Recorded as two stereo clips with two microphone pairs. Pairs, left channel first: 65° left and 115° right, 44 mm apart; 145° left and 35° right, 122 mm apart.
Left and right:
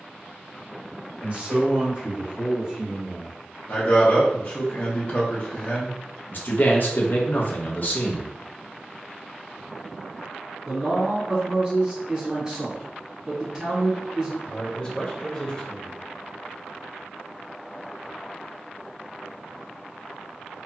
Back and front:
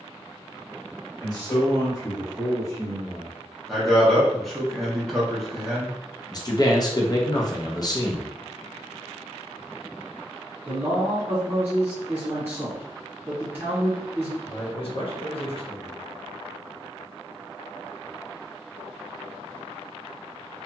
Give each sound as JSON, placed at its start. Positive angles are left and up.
{"t": 1.2, "sound": "a man speaking", "azimuth_deg": -160, "distance_m": 1.7}
{"t": 3.7, "sound": "a man speaking", "azimuth_deg": 60, "distance_m": 0.7}
{"t": 6.3, "sound": "a man speaking", "azimuth_deg": 100, "distance_m": 0.5}
{"t": 10.7, "sound": "a man speaking", "azimuth_deg": -85, "distance_m": 0.9}
{"t": 14.4, "sound": "a man speaking", "azimuth_deg": 130, "distance_m": 1.0}